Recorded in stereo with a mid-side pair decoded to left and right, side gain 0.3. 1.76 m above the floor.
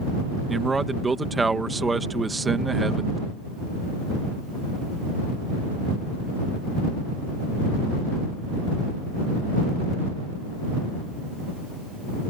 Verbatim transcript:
Nimrod then built a tower so as to ascend to heaven.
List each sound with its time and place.
0.5 s a man speaking: 35° right